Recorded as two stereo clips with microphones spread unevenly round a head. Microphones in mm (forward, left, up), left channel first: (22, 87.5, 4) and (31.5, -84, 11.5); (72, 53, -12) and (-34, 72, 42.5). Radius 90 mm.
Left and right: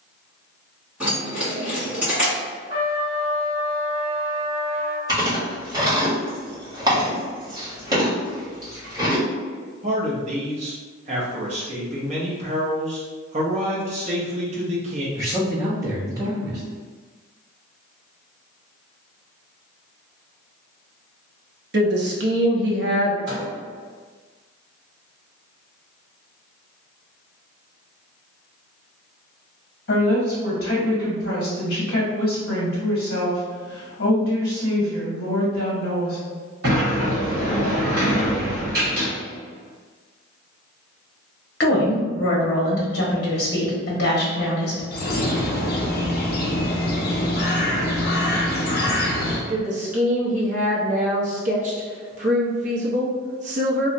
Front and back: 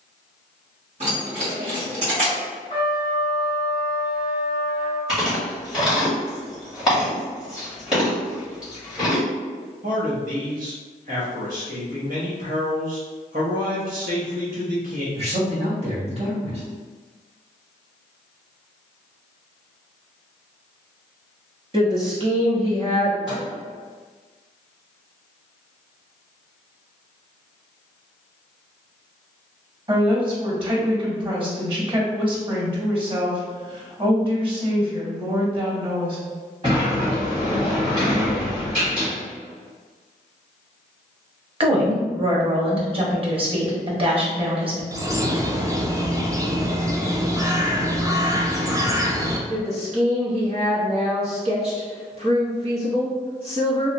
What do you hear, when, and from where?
1.0 s keys jangling: 170° right, 1.8 m
2.7 s a trumpet: 105° right, 1.5 m
5.1 s chewing: 145° right, 1.5 m
9.8 s a man speaking: 145° right, 0.7 m
15.2 s a man speaking: 160° right, 1.2 m
21.7 s a woman speaking: 120° right, 0.7 m
23.3 s a microwave: 115° right, 1.2 m
29.9 s a woman speaking: 135° left, 1.7 m
36.6 s a sliding door: 130° right, 1.4 m
41.6 s a woman speaking: 130° left, 1.2 m
44.9 s a bird: 135° left, 0.5 m
49.5 s a woman speaking: 140° right, 0.8 m